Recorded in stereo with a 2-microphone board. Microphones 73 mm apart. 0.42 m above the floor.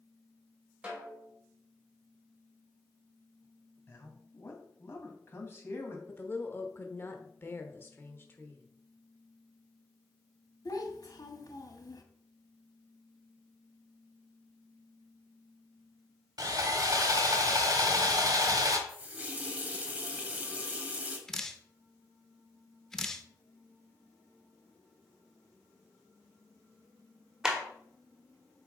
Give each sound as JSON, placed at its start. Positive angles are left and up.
{"t": 0.8, "sound": "a snare drum", "side_deg": -15, "distance_m": 2.0}
{"t": 3.9, "sound": "a man speaking", "side_deg": 35, "distance_m": 2.5}
{"t": 6.1, "sound": "a woman speaking", "side_deg": 30, "distance_m": 0.9}
{"t": 10.7, "sound": "a child speaking", "side_deg": 60, "distance_m": 1.5}
{"t": 16.4, "sound": "sawing", "side_deg": -60, "distance_m": 1.2}
{"t": 18.9, "sound": "a running tap", "side_deg": -20, "distance_m": 1.5}
{"t": 21.3, "sound": "dripping", "side_deg": 10, "distance_m": 0.6}
{"t": 27.4, "sound": "a clap", "side_deg": -10, "distance_m": 1.2}